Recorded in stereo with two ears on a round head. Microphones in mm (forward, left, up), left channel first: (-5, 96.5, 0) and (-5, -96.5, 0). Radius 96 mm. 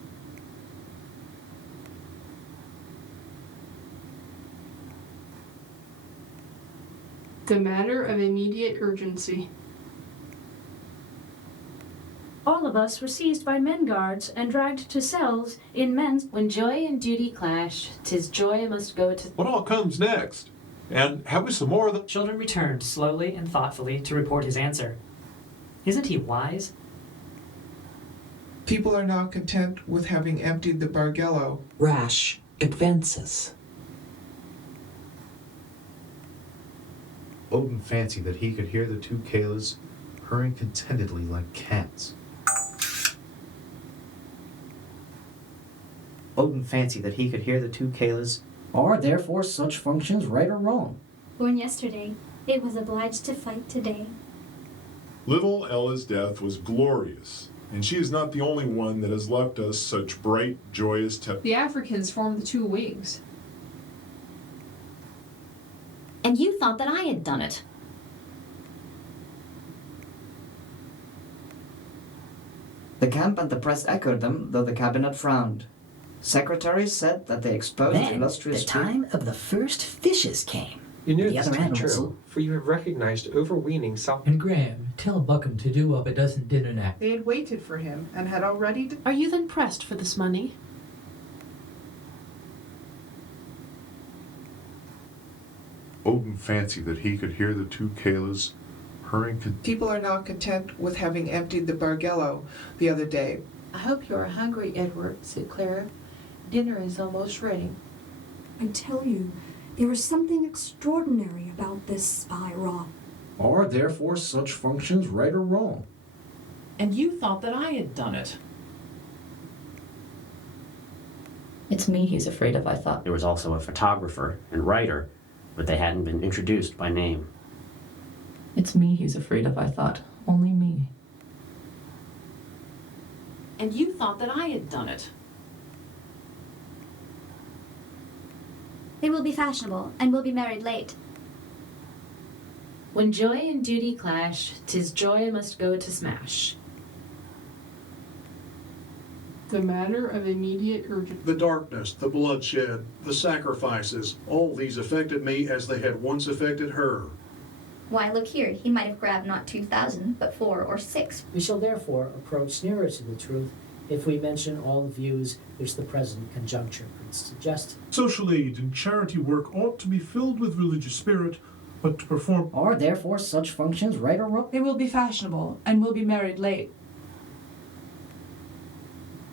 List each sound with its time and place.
7.5 s a woman speaking: 45° right (ahead or behind), 1.1 m
12.5 s a woman speaking: 10° left (ahead or behind), 1.0 m
16.3 s a woman speaking: 5° left (ahead or behind), 1.8 m
19.4 s a man speaking: 5° left (ahead or behind), 0.8 m
22.1 s a man speaking: 20° left (ahead or behind), 1.4 m
28.7 s a woman speaking: 35° right (ahead or behind), 1.2 m
31.8 s a woman speaking: 30° right (ahead or behind), 1.9 m
37.5 s a man speaking: 35° right (ahead or behind), 1.8 m
42.5 s a camera shutter: 25° right (ahead or behind), 1.6 m
46.4 s a man speaking: 15° right (ahead or behind), 0.6 m
48.7 s a man speaking: 30° right (ahead or behind), 0.8 m
51.4 s a woman speaking: 25° right (ahead or behind), 0.9 m
55.3 s a man speaking: 20° left (ahead or behind), 0.7 m
61.4 s a woman speaking: 35° left (ahead or behind), 1.1 m
66.2 s a woman speaking: 25° left (ahead or behind), 0.6 m
73.0 s a man speaking: 25° left (ahead or behind), 1.0 m
77.8 s a man speaking: 30° right (ahead or behind), 0.6 m
81.1 s a man speaking: 5° right (ahead or behind), 1.5 m
84.2 s a man speaking: 25° right (ahead or behind), 1.5 m
87.0 s a woman speaking: 15° right (ahead or behind), 1.0 m
89.0 s a woman speaking: 20° right (ahead or behind), 0.6 m
96.0 s a man speaking: 10° left (ahead or behind), 0.6 m
99.6 s a woman speaking: 25° left (ahead or behind), 1.4 m
103.7 s a woman speaking: 40° right (ahead or behind), 1.5 m
108.6 s a woman speaking: 35° right (ahead or behind), 1.7 m
113.4 s a man speaking: 45° right (ahead or behind), 1.0 m
116.8 s a woman speaking: 35° right (ahead or behind), 0.9 m
121.7 s a woman speaking: 30° left (ahead or behind), 0.8 m
123.0 s a man speaking: 15° left (ahead or behind), 0.6 m
128.6 s a woman speaking: 10° right (ahead or behind), 1.1 m
133.6 s a woman speaking: 30° left (ahead or behind), 0.9 m
139.0 s a woman speaking: centre (ahead or behind), 0.6 m
142.9 s a woman speaking: 35° right (ahead or behind), 1.2 m
149.5 s a woman speaking: 20° right (ahead or behind), 1.0 m
151.2 s a man speaking: 30° left (ahead or behind), 0.8 m
157.9 s a woman speaking: 40° right (ahead or behind), 1.2 m
161.3 s a man speaking: 5° right (ahead or behind), 1.8 m
167.9 s a man speaking: 10° right (ahead or behind), 1.1 m
172.5 s a man speaking: 30° right (ahead or behind), 0.7 m
174.5 s a woman speaking: 10° right (ahead or behind), 1.7 m